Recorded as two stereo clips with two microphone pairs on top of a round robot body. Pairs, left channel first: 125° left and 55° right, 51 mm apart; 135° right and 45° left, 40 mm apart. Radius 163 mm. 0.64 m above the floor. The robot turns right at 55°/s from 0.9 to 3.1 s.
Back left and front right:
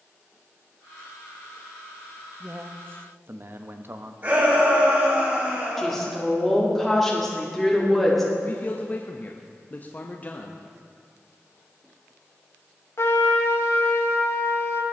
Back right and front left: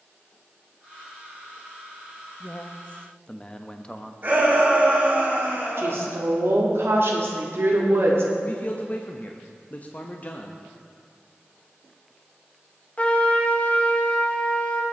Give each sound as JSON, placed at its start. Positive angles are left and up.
{"t": 2.4, "sound": "a man speaking", "azimuth_deg": -100, "distance_m": 1.1}
{"t": 4.2, "sound": "a shout", "azimuth_deg": 0, "distance_m": 5.5}
{"t": 5.8, "sound": "a woman speaking", "azimuth_deg": 40, "distance_m": 1.9}
{"t": 8.4, "sound": "a man speaking", "azimuth_deg": 175, "distance_m": 1.0}
{"t": 13.0, "sound": "a trumpet", "azimuth_deg": 165, "distance_m": 1.2}